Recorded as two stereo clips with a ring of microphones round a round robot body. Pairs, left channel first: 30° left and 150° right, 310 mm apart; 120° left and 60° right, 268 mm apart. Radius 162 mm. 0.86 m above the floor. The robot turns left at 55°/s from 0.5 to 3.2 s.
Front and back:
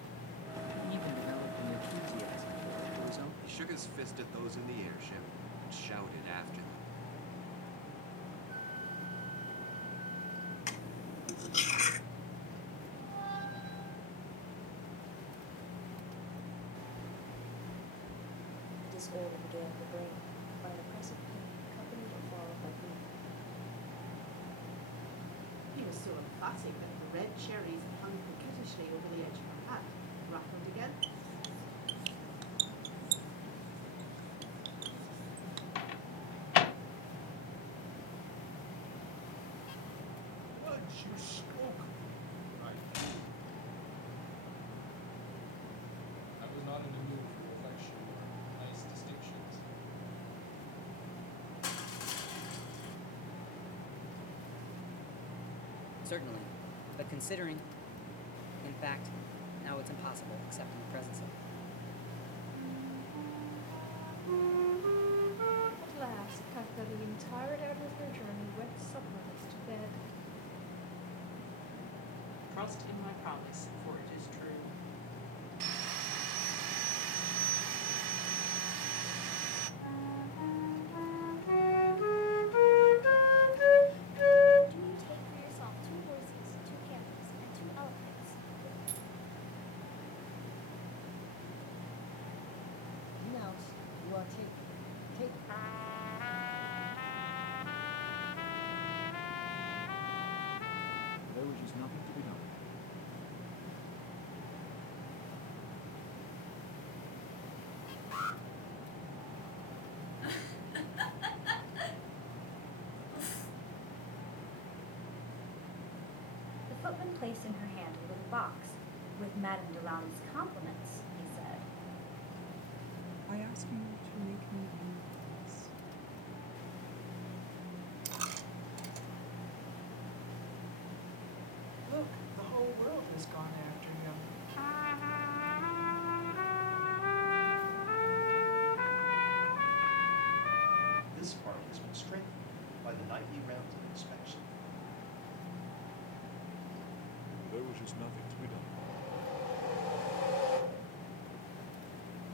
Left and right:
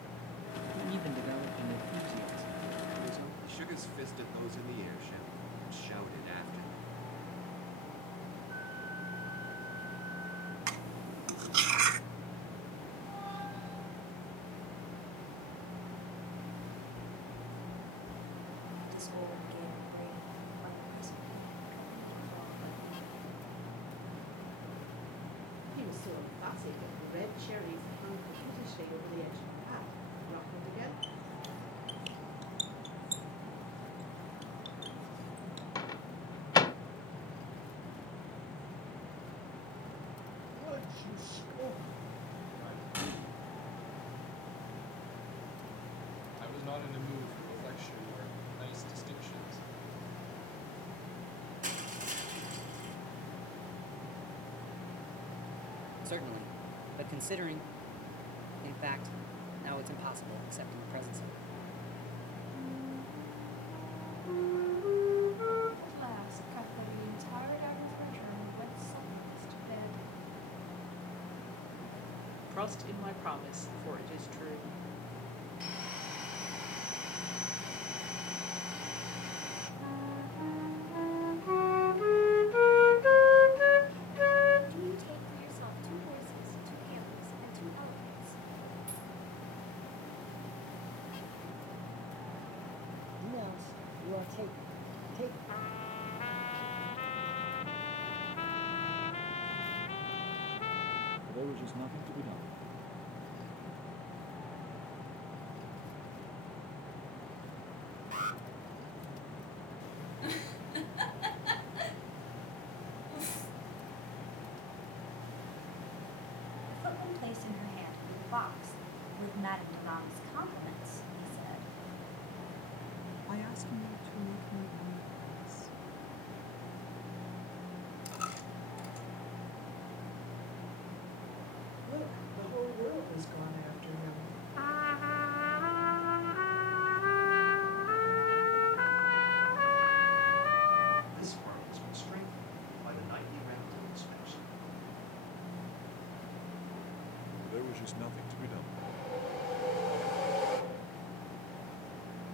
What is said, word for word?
He even developed an enthusiasm for tourism. He shook his fist at those in the airship and shouted after them. This order gave the brain by the president. He was so emphatic that the red cherries hung pettishly over the edge of her hat ruffled again. But you spoke. I was not in the mood for reflection or nice distinctions. Certainly, but considering, in fact, now it's impossible except in the presence of it. At last, calculating tired out of return, went supplements to bed. Trust in my promise, for it is true. Well, take, take. There was just nothing to be done. The footman placed in her hand a little box with Madame de Lama's compliments, he said. By asking you to make me read this. Look, the whole world has gone after him. This part has been strengthened by the nightly rental inspection. There was just nothing to be done.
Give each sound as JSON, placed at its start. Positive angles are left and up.
{"t": 0.8, "sound": "a man speaking", "azimuth_deg": 20, "distance_m": 0.9}
{"t": 3.4, "sound": "a man speaking", "azimuth_deg": -105, "distance_m": 1.6}
{"t": 8.5, "sound": "a flute", "azimuth_deg": -65, "distance_m": 1.9}
{"t": 10.7, "sound": "cutlery clinking", "azimuth_deg": -40, "distance_m": 0.7}
{"t": 12.9, "sound": "a squeak", "azimuth_deg": -85, "distance_m": 6.0}
{"t": 16.6, "sound": "knocking", "azimuth_deg": 10, "distance_m": 5.5}
{"t": 18.8, "sound": "a woman speaking", "azimuth_deg": -50, "distance_m": 3.0}
{"t": 25.8, "sound": "a woman speaking", "azimuth_deg": -115, "distance_m": 1.9}
{"t": 31.0, "sound": "a squeak", "azimuth_deg": -130, "distance_m": 0.9}
{"t": 35.8, "sound": "a microwave", "azimuth_deg": 45, "distance_m": 0.9}
{"t": 40.6, "sound": "a man speaking", "azimuth_deg": -135, "distance_m": 1.7}
{"t": 42.9, "sound": "a gunshot", "azimuth_deg": 25, "distance_m": 1.7}
{"t": 46.4, "sound": "a man speaking", "azimuth_deg": 30, "distance_m": 5.5}
{"t": 51.6, "sound": "crushing", "azimuth_deg": 0, "distance_m": 2.0}
{"t": 56.0, "sound": "a man speaking", "azimuth_deg": -20, "distance_m": 0.9}
{"t": 62.5, "sound": "a flute", "azimuth_deg": -140, "distance_m": 3.0}
{"t": 65.8, "sound": "a woman speaking", "azimuth_deg": -60, "distance_m": 3.5}
{"t": 72.5, "sound": "a woman speaking", "azimuth_deg": 25, "distance_m": 3.5}
{"t": 75.6, "sound": "sawing", "azimuth_deg": -145, "distance_m": 1.1}
{"t": 79.8, "sound": "a flute", "azimuth_deg": 25, "distance_m": 3.5}
{"t": 84.7, "sound": "a woman speaking", "azimuth_deg": 0, "distance_m": 3.0}
{"t": 88.9, "sound": "keys jangling", "azimuth_deg": -125, "distance_m": 2.5}
{"t": 93.2, "sound": "a man speaking", "azimuth_deg": 0, "distance_m": 1.0}
{"t": 95.5, "sound": "a trumpet", "azimuth_deg": 55, "distance_m": 0.6}
{"t": 101.3, "sound": "a man speaking", "azimuth_deg": 5, "distance_m": 0.6}
{"t": 108.1, "sound": "an alarm", "azimuth_deg": 0, "distance_m": 1.9}
{"t": 110.2, "sound": "a giggle", "azimuth_deg": 45, "distance_m": 5.5}
{"t": 116.7, "sound": "a woman speaking", "azimuth_deg": -65, "distance_m": 3.5}
{"t": 123.3, "sound": "a woman speaking", "azimuth_deg": 150, "distance_m": 0.6}
{"t": 128.1, "sound": "a dropped coin", "azimuth_deg": -145, "distance_m": 1.0}
{"t": 131.9, "sound": "a woman speaking", "azimuth_deg": -120, "distance_m": 3.0}
{"t": 134.6, "sound": "a trumpet", "azimuth_deg": 80, "distance_m": 1.1}
{"t": 141.1, "sound": "a man speaking", "azimuth_deg": -80, "distance_m": 5.5}
{"t": 147.4, "sound": "a man speaking", "azimuth_deg": 85, "distance_m": 0.5}
{"t": 148.8, "sound": "a whoosh", "azimuth_deg": 30, "distance_m": 7.0}